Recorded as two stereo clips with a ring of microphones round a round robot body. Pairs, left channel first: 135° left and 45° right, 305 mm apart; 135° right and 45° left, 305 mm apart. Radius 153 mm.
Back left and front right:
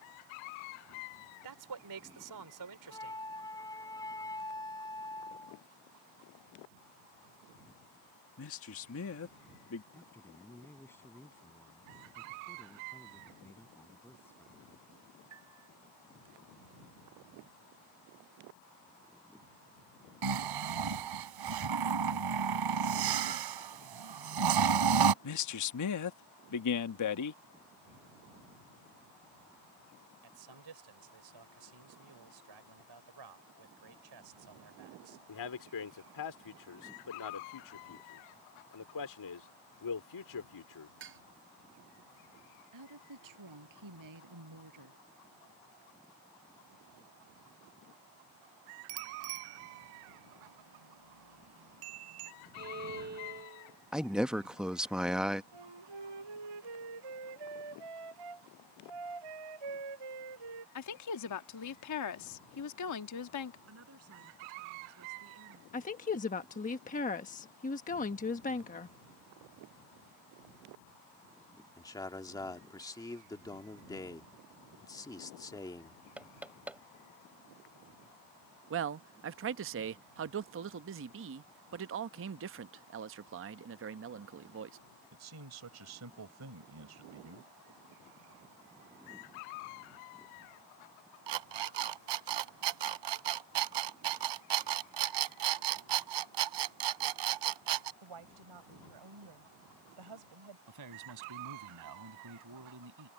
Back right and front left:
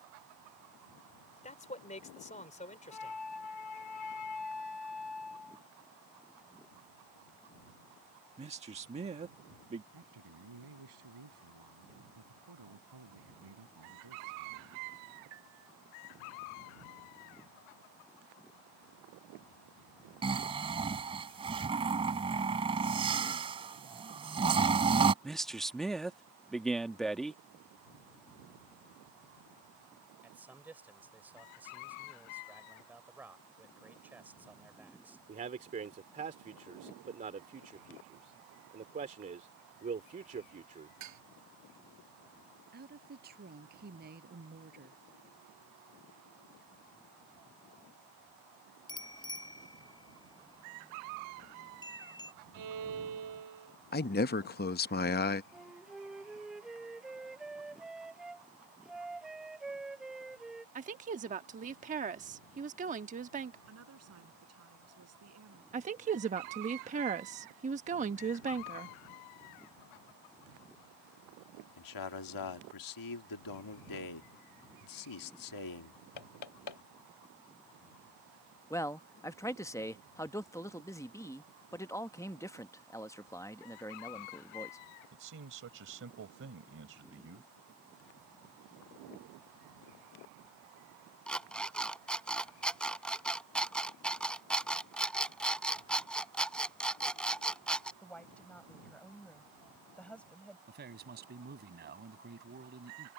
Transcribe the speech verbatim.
That's what makes the song so interesting. Mister Smith. Big picture here. You may wish to read from it. The computer will probably have made up all the dates. Mister Smith, began Betty. At some distance, they saw Cassini's mules straggling about the rock with great chests on their backs. We have experience of past futures, but not of future futures. And the question is, will future future? Out of the trunk, he made a mortar. I never close my eye. I think he was about to leave Paris. He was going to his bank. Another sign of the times was the animal. I think he was about to leave Paris. He was going to his banker. And Shahrazad perceived the dawn of day and ceased saying. Well, I've tried to say, how doth the little busy bee? But it all came different, Alice replied in a very melancholy voice. It seems such a simple thing, answered the youth. The wife did not read her own ring. The husband had... Affairs must be moving now in the great world in the east.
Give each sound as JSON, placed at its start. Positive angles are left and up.
{"t": 1.4, "sound": "a man speaking", "azimuth_deg": -70}
{"t": 2.9, "sound": "a flute", "azimuth_deg": -145}
{"t": 8.4, "sound": "a man speaking", "azimuth_deg": 110}
{"t": 9.9, "sound": "a man speaking", "azimuth_deg": 50}
{"t": 15.3, "sound": "a piano", "azimuth_deg": 0}
{"t": 20.2, "sound": "snoring", "azimuth_deg": -30}
{"t": 25.2, "sound": "a man speaking", "azimuth_deg": 135}
{"t": 30.2, "sound": "a man speaking", "azimuth_deg": -40}
{"t": 35.3, "sound": "a man speaking", "azimuth_deg": 110}
{"t": 41.0, "sound": "dishes clattering", "azimuth_deg": 10}
{"t": 42.7, "sound": "a woman speaking", "azimuth_deg": -15}
{"t": 48.9, "sound": "a bicycle bell", "azimuth_deg": -60}
{"t": 52.5, "sound": "a violin", "azimuth_deg": 15}
{"t": 53.9, "sound": "a man speaking", "azimuth_deg": -130}
{"t": 55.5, "sound": "a flute", "azimuth_deg": -45}
{"t": 60.8, "sound": "a woman speaking", "azimuth_deg": 110}
{"t": 63.7, "sound": "a woman speaking", "azimuth_deg": 0}
{"t": 65.7, "sound": "a woman speaking", "azimuth_deg": 95}
{"t": 71.8, "sound": "a man speaking", "azimuth_deg": -145}
{"t": 76.2, "sound": "knocking", "azimuth_deg": -130}
{"t": 78.7, "sound": "a man speaking", "azimuth_deg": -60}
{"t": 85.1, "sound": "a man speaking", "azimuth_deg": -5}
{"t": 91.3, "sound": "an alarm clock", "azimuth_deg": -50}
{"t": 98.0, "sound": "a woman speaking", "azimuth_deg": -50}
{"t": 100.7, "sound": "a man speaking", "azimuth_deg": -15}